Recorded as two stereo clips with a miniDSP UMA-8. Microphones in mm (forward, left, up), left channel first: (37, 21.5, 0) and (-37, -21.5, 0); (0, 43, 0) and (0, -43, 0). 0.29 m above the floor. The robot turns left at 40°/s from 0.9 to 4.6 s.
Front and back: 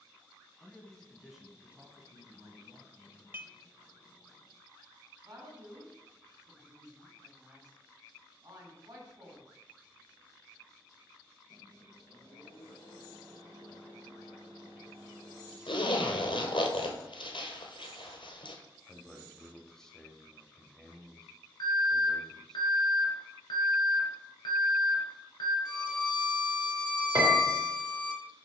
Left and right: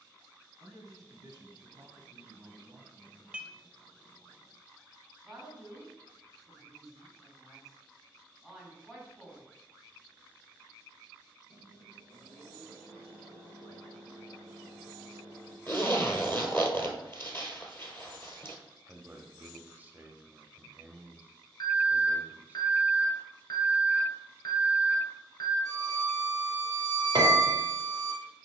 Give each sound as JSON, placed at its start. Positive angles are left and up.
{"t": 0.6, "sound": "a man speaking", "azimuth_deg": -50, "distance_m": 1.7}
{"t": 3.3, "sound": "dishes clattering", "azimuth_deg": -150, "distance_m": 0.6}
{"t": 5.2, "sound": "a woman speaking", "azimuth_deg": 180, "distance_m": 2.5}
{"t": 11.5, "sound": "a microwave", "azimuth_deg": 55, "distance_m": 3.5}
{"t": 15.7, "sound": "a zipper", "azimuth_deg": 25, "distance_m": 1.2}
{"t": 18.9, "sound": "a man speaking", "azimuth_deg": -50, "distance_m": 0.9}
{"t": 21.6, "sound": "an alarm", "azimuth_deg": 50, "distance_m": 3.0}
{"t": 25.6, "sound": "a violin", "azimuth_deg": -75, "distance_m": 1.1}
{"t": 27.1, "sound": "a piano", "azimuth_deg": -125, "distance_m": 1.9}